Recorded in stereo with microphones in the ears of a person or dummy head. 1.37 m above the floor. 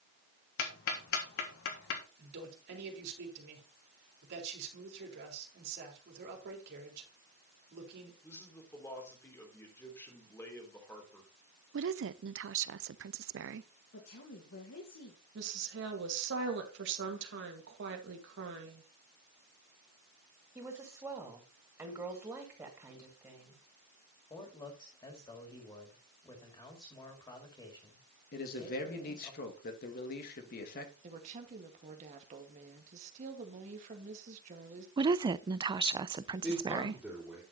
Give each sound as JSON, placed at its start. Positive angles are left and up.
{"t": 0.6, "sound": "ticking", "side_deg": 60, "distance_m": 1.5}
{"t": 2.2, "sound": "a man speaking", "side_deg": -60, "distance_m": 3.5}
{"t": 8.2, "sound": "a man speaking", "side_deg": 15, "distance_m": 3.5}
{"t": 11.7, "sound": "a woman speaking", "side_deg": -70, "distance_m": 0.6}
{"t": 13.9, "sound": "a woman speaking", "side_deg": 70, "distance_m": 2.0}
{"t": 15.3, "sound": "a woman speaking", "side_deg": -70, "distance_m": 2.5}
{"t": 20.6, "sound": "a woman speaking", "side_deg": -15, "distance_m": 2.5}
{"t": 24.3, "sound": "a man speaking", "side_deg": 20, "distance_m": 2.0}
{"t": 28.3, "sound": "a man speaking", "side_deg": 50, "distance_m": 2.0}
{"t": 31.0, "sound": "a woman speaking", "side_deg": -40, "distance_m": 2.0}
{"t": 35.0, "sound": "a woman speaking", "side_deg": -25, "distance_m": 0.5}
{"t": 36.4, "sound": "a man speaking", "side_deg": -5, "distance_m": 3.5}